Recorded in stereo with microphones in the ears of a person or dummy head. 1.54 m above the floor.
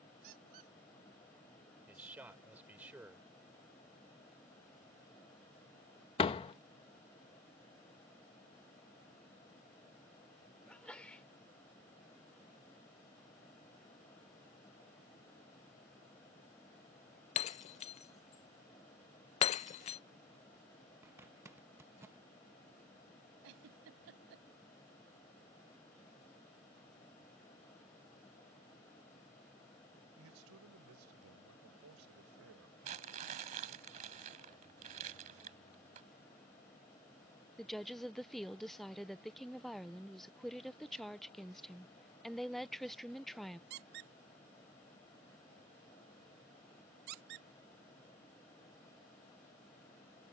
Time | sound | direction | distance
0.2 | a squeak | 50° right (ahead or behind) | ?
1.9 | a man speaking | 15° right (ahead or behind) | ?
6.2 | a door slam | 30° left (ahead or behind) | ?
10.7 | a sneeze | 5° left (ahead or behind) | ?
17.4 | breaking glass | 35° left (ahead or behind) | ?
21.0 | a zipper | 10° right (ahead or behind) | ?
23.4 | a giggle | 75° right (ahead or behind) | ?
30.2 | a man speaking | 85° right | ?
32.8 | crumpling | 45° right (ahead or behind) | ?
37.6 | a woman speaking | centre (ahead or behind) | ?
43.7 | a squeak | 60° right (ahead or behind) | ?